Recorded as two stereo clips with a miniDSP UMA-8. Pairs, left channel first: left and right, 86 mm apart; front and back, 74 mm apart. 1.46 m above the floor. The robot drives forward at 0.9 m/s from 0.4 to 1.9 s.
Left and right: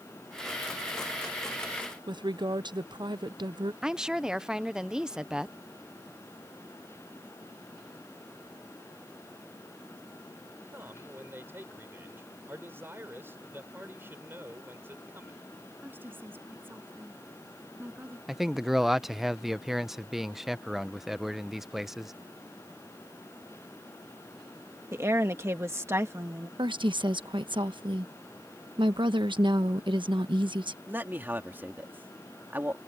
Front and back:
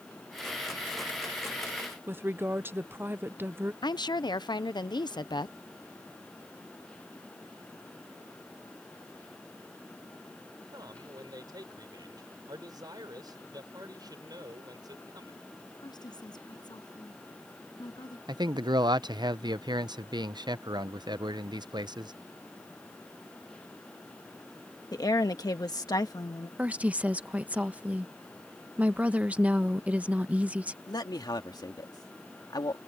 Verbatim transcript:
With regard to the private diver- I'm sure they are finer than these, said Beth. Come when they take revenge, are desirous the party should know whence it cometh. Hostess says quite softly. My brother. I think the girl ought to have the appearance of being chaperoned with Edward in these places. The air in the cave was stifling. First he says quite softly, my brothers know it is not easy to... Let me, however, say this. I will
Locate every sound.
2.1 s a woman speaking: 120° right
3.8 s a woman speaking: 10° right
10.7 s a man speaking: 155° right
15.8 s a woman speaking: 25° right
18.3 s a man speaking: 175° right
24.9 s a woman speaking: 35° right
26.6 s a woman speaking: 110° right
30.9 s a man speaking: 25° right